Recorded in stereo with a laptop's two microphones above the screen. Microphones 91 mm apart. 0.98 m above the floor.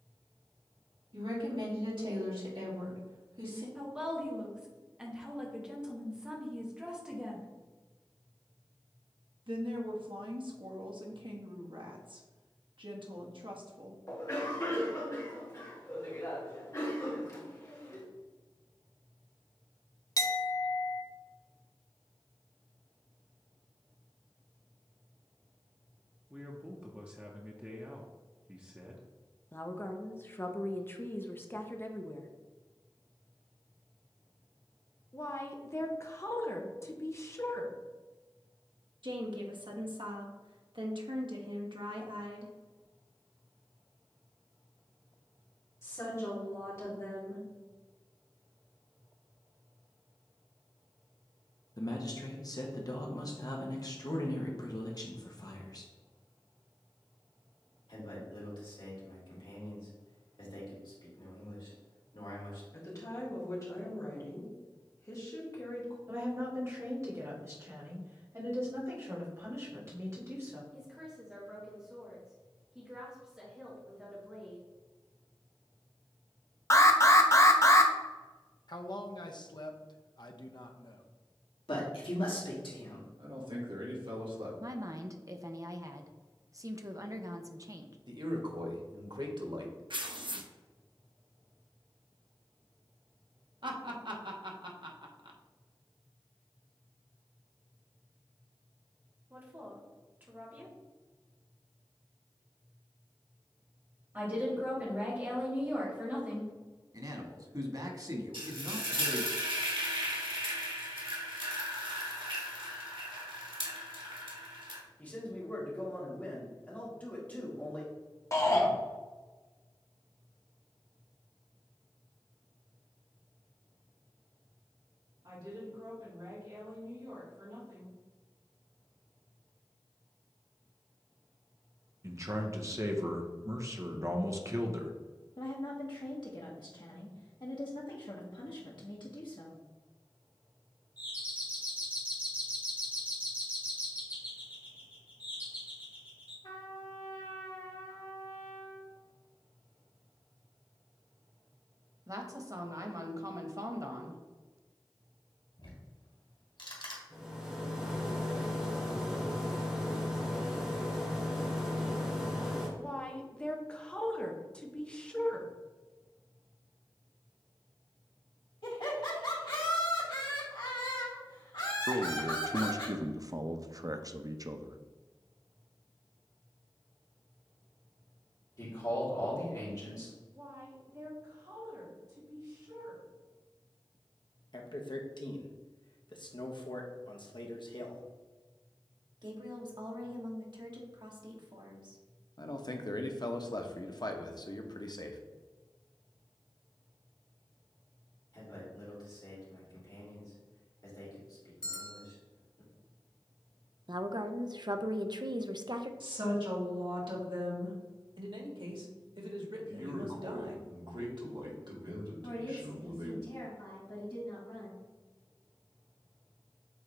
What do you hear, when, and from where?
1.1 s a woman speaking: 75° right (ahead or behind), 2.5 m
3.8 s a woman speaking: 10° right (ahead or behind), 1.2 m
9.5 s a woman speaking: 75° right (ahead or behind), 1.3 m
14.1 s a cough: 40° left (ahead or behind), 2 m
20.2 s a clink: 50° left (ahead or behind), 0.9 m
26.3 s a man speaking: 15° right (ahead or behind), 0.8 m
29.5 s a woman speaking: 25° left (ahead or behind), 0.7 m
35.1 s a woman speaking: 30° left (ahead or behind), 0.7 m
39.0 s a woman speaking: 70° right (ahead or behind), 1.2 m
45.8 s a woman speaking: 30° left (ahead or behind), 2.5 m
51.8 s a man speaking: 45° left (ahead or behind), 0.9 m
57.9 s a man speaking: 65° left (ahead or behind), 2.5 m
62.7 s a woman speaking: 40° left (ahead or behind), 1.8 m
66.1 s a woman speaking: 35° right (ahead or behind), 1.9 m
70.7 s a woman speaking: 10° right (ahead or behind), 1.3 m
76.7 s an alarm: 35° left (ahead or behind), 0.5 m
78.7 s a man speaking: 55° left (ahead or behind), 0.7 m
81.7 s a man speaking: 80° left, 1.8 m
83.2 s a man speaking: 65° right (ahead or behind), 1.8 m
84.6 s a woman speaking: 40° right (ahead or behind), 0.6 m
88.1 s a man speaking: 60° right (ahead or behind), 1.4 m
89.9 s tearing paper: 70° right (ahead or behind), 0.7 m
93.6 s laughter: 65° right (ahead or behind), 1.1 m
99.3 s a woman speaking: 20° right (ahead or behind), 1.3 m
104.1 s a woman speaking: 25° right (ahead or behind), 2.5 m
106.9 s a man speaking: 45° right (ahead or behind), 1.4 m
108.3 s frying: 75° right (ahead or behind), 1.8 m
115.0 s a man speaking: 15° left (ahead or behind), 1.8 m
118.3 s a shout: 35° left (ahead or behind), 1.2 m
125.2 s a woman speaking: 65° right (ahead or behind), 2.5 m
132.0 s a man speaking: 40° right (ahead or behind), 0.8 m
135.4 s a woman speaking: 60° left (ahead or behind), 1.1 m
141.0 s a doorbell: 20° right (ahead or behind), 2.5 m
146.4 s a trumpet: 50° left (ahead or behind), 1.5 m
152.1 s a woman speaking: 40° right (ahead or behind), 1.2 m
155.6 s ticking: 75° left (ahead or behind), 2 m
157.1 s a rattle: 10° right (ahead or behind), 1.5 m
162.8 s a woman speaking: 10° left (ahead or behind), 0.8 m
168.6 s laughter: 70° left (ahead or behind), 2.5 m
171.9 s a man speaking: 45° right (ahead or behind), 0.6 m
178.6 s a man speaking: 40° left (ahead or behind), 3 m
180.3 s a woman speaking: 45° right (ahead or behind), 2.5 m
184.5 s a man speaking: 60° left (ahead or behind), 0.9 m
189.2 s a woman speaking: 60° right (ahead or behind), 1.5 m
192.4 s a man speaking: 55° left (ahead or behind), 0.8 m
198.3 s a man speaking: 50° left (ahead or behind), 3 m
201.6 s a bell: 65° right (ahead or behind), 1.5 m
203.9 s a woman speaking: 55° right (ahead or behind), 0.5 m
206.0 s a woman speaking: 70° right (ahead or behind), 2.0 m
208.2 s a man speaking: 65° right (ahead or behind), 1.6 m
209.7 s a man speaking: 60° right (ahead or behind), 2 m
212.2 s a woman speaking: 40° left (ahead or behind), 2 m